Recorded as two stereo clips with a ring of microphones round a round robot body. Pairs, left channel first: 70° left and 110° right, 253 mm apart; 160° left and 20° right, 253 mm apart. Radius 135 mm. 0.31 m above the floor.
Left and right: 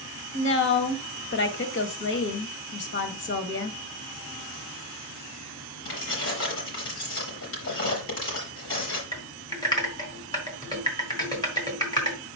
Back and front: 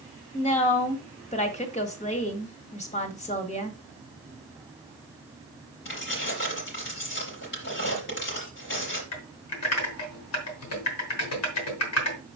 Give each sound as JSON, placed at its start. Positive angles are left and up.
{"t": 0.3, "sound": "a woman speaking", "azimuth_deg": 100, "distance_m": 1.7}
{"t": 5.8, "sound": "keys jangling", "azimuth_deg": 105, "distance_m": 5.0}
{"t": 9.1, "sound": "typing on a keyboard", "azimuth_deg": 140, "distance_m": 3.0}